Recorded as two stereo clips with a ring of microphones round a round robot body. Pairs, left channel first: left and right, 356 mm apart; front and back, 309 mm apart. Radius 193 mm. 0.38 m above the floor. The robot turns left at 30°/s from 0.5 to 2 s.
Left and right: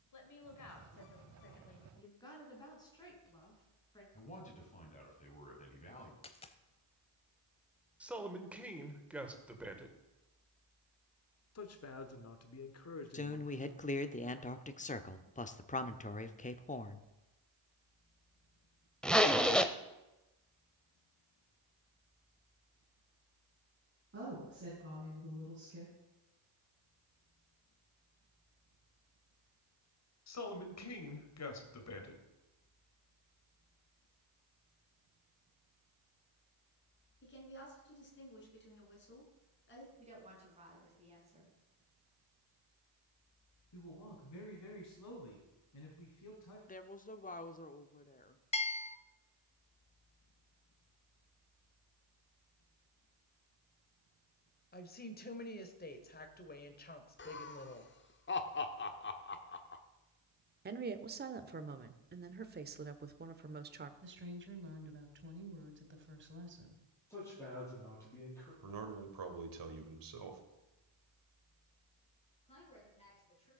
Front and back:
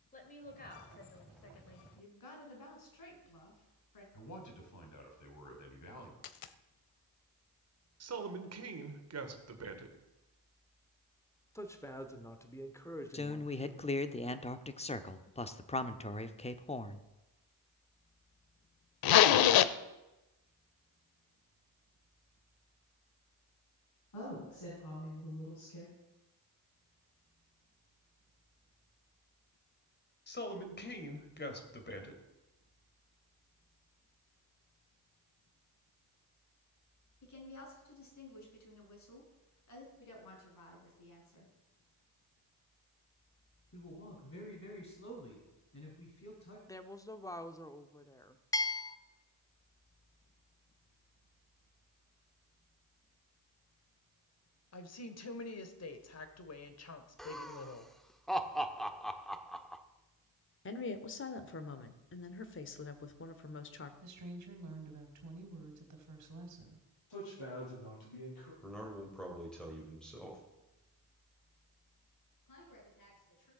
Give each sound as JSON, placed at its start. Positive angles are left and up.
{"t": 0.1, "sound": "a woman speaking", "azimuth_deg": 60, "distance_m": 2.5}
{"t": 2.0, "sound": "a woman speaking", "azimuth_deg": 10, "distance_m": 5.0}
{"t": 4.1, "sound": "a man speaking", "azimuth_deg": 20, "distance_m": 3.5}
{"t": 6.2, "sound": "a dropped coin", "azimuth_deg": 15, "distance_m": 0.8}
{"t": 8.0, "sound": "a man speaking", "azimuth_deg": -175, "distance_m": 1.8}
{"t": 11.6, "sound": "a man speaking", "azimuth_deg": 75, "distance_m": 1.3}
{"t": 13.1, "sound": "a man speaking", "azimuth_deg": 45, "distance_m": 0.9}
{"t": 19.0, "sound": "a zipper", "azimuth_deg": 0, "distance_m": 0.7}
{"t": 24.1, "sound": "a woman speaking", "azimuth_deg": -30, "distance_m": 5.5}
{"t": 30.3, "sound": "a man speaking", "azimuth_deg": 50, "distance_m": 2.5}
{"t": 37.2, "sound": "a woman speaking", "azimuth_deg": 30, "distance_m": 5.0}
{"t": 40.0, "sound": "a woman speaking", "azimuth_deg": -20, "distance_m": 5.0}
{"t": 43.7, "sound": "a man speaking", "azimuth_deg": 45, "distance_m": 3.5}
{"t": 46.7, "sound": "a woman speaking", "azimuth_deg": 65, "distance_m": 1.0}
{"t": 48.5, "sound": "a bell", "azimuth_deg": 60, "distance_m": 0.7}
{"t": 54.7, "sound": "a woman speaking", "azimuth_deg": 30, "distance_m": 1.7}
{"t": 57.2, "sound": "laughter", "azimuth_deg": 90, "distance_m": 1.2}
{"t": 60.6, "sound": "a woman speaking", "azimuth_deg": -35, "distance_m": 1.1}
{"t": 64.0, "sound": "a woman speaking", "azimuth_deg": -145, "distance_m": 2.5}
{"t": 67.1, "sound": "a man speaking", "azimuth_deg": 5, "distance_m": 9.5}
{"t": 68.6, "sound": "a man speaking", "azimuth_deg": -90, "distance_m": 2.5}
{"t": 72.5, "sound": "a woman speaking", "azimuth_deg": 15, "distance_m": 6.5}